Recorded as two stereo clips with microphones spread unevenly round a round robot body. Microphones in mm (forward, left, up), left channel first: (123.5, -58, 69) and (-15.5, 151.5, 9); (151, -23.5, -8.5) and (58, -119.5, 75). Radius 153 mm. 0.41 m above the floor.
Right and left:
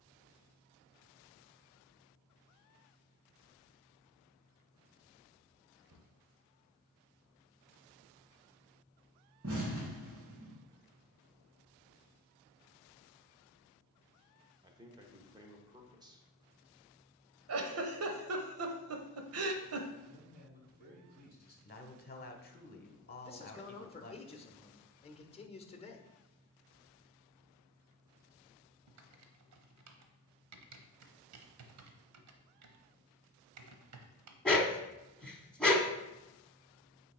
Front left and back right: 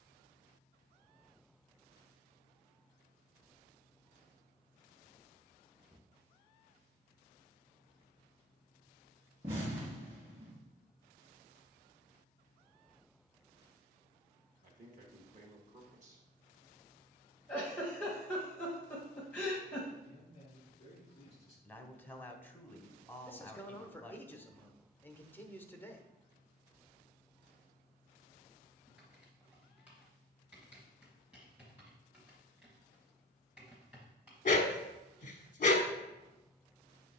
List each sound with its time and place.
5.9 s a cupboard door: 145° left, 1.4 m
9.4 s an explosion: 165° left, 3 m
14.6 s a man speaking: 165° left, 0.9 m
17.5 s a giggle: 115° left, 0.9 m
20.0 s a man speaking: 70° left, 3.5 m
21.6 s a man speaking: straight ahead, 1.3 m
23.2 s a man speaking: 15° left, 1.2 m
28.9 s typing on a keyboard: 135° left, 0.8 m
34.5 s a dog barking: 30° left, 1.2 m